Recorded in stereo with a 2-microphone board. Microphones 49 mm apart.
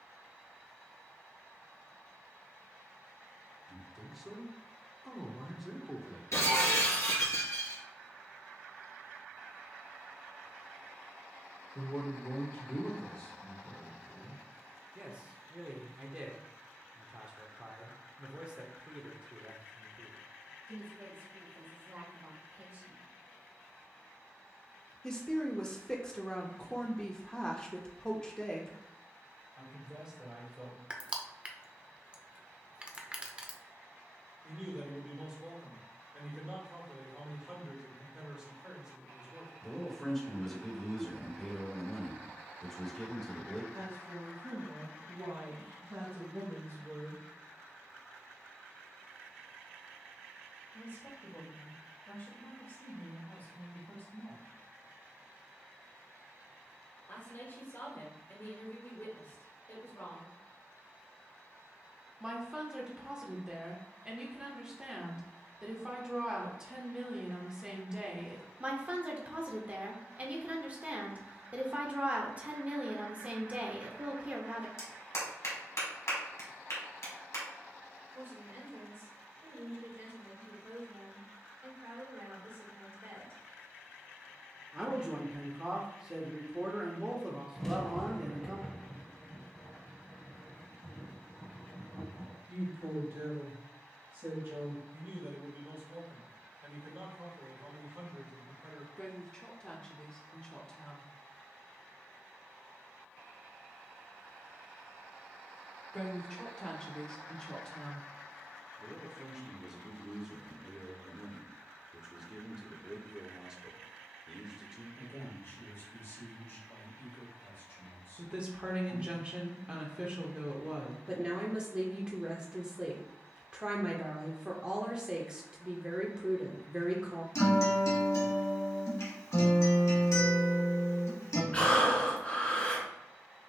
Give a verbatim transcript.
Do you think so? Oh, my example then what are you going to do with this? Yes, really, I did, Natasha replied, in a voice that pleaded to erect from the boot. His greatest grief is his lack of occupation. His theory was fixed around corned beef hash with poached egg. I confess that I felt he knew that it would be most welcome, and he could not calculate how many hundreds of Confederacy currency it was worth. The little Frenchman was a good loser and paid all the money, which was given to the boy. As for humor, why, that's a woman's word. A respectable man. I should not have seen him in the house when we first met. Last night she saw him, and the interview we witnessed. It was wrong. My funds are deposited there, and you can understand that if I draw out ten million on the same day... My funds are deposited there, and you can understand that if I draw out ten million on the same day, it will appear rather... Was it an entrance? An usually gentleman who would both him, and crowded around the sick man's bed. I will join Pencroff, said the reporter, and both of us, well armed and accompanied. You poor devil, said Joe. He knew that it would be most welcome, and he could not calculate how many hundreds of Confederate bred with chopped anchovies and chopped ham. Bred with chopped anchovies and chopped ham. The little Frenchman was a good loser and paid all the money, which was given to the Lakeville Hospital. The Institute again she was besieged by an eager questions. With this parting injunction, unofficial though it was. But now I must leave you to rest and sleep. Try, my darling, for all our sakes, to be very prudent, very calm.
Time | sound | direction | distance
3.7 | a man speaking | 5° right (ahead or behind) | 0.7 m
6.3 | breaking glass | 75° left (ahead or behind) | 1.8 m
11.8 | a man speaking | 35° left (ahead or behind) | 1.0 m
14.9 | a man speaking | 25° right (ahead or behind) | 0.8 m
20.7 | a woman speaking | 45° right (ahead or behind) | 1.7 m
25.0 | a woman speaking | 15° left (ahead or behind) | 0.7 m
29.6 | a man speaking | 20° right (ahead or behind) | 1.5 m
30.9 | crushing | 20° right (ahead or behind) | 0.6 m
34.4 | a man speaking | 15° right (ahead or behind) | 1.5 m
39.6 | a man speaking | 10° left (ahead or behind) | 1.5 m
43.7 | a woman speaking | 65° right (ahead or behind) | 2 m
50.7 | a woman speaking | 55° left (ahead or behind) | 2 m
57.1 | a woman speaking | 50° left (ahead or behind) | 1.5 m
62.2 | a woman speaking | 15° right (ahead or behind) | 1.1 m
68.6 | a woman speaking | 30° right (ahead or behind) | 0.8 m
74.8 | a clap | 70° left (ahead or behind) | 2.5 m
78.2 | a woman speaking | 50° right (ahead or behind) | 1.8 m
84.7 | a man speaking | 15° right (ahead or behind) | 0.8 m
87.6 | a crack | 10° left (ahead or behind) | 0.6 m
92.5 | a woman speaking | 60° right (ahead or behind) | 2.0 m
94.9 | a man speaking | 50° right (ahead or behind) | 1.6 m
99.0 | a woman speaking | 20° left (ahead or behind) | 0.7 m
105.9 | a woman speaking | 15° left (ahead or behind) | 1.0 m
108.8 | a man speaking | 15° right (ahead or behind) | 0.9 m
115.0 | a man speaking | 55° left (ahead or behind) | 1.8 m
118.2 | a woman speaking | 25° right (ahead or behind) | 0.9 m
121.1 | a woman speaking | 15° right (ahead or behind) | 0.7 m
127.3 | a guitar | 80° left | 1.4 m
131.5 | breathing | 30° left (ahead or behind) | 1.7 m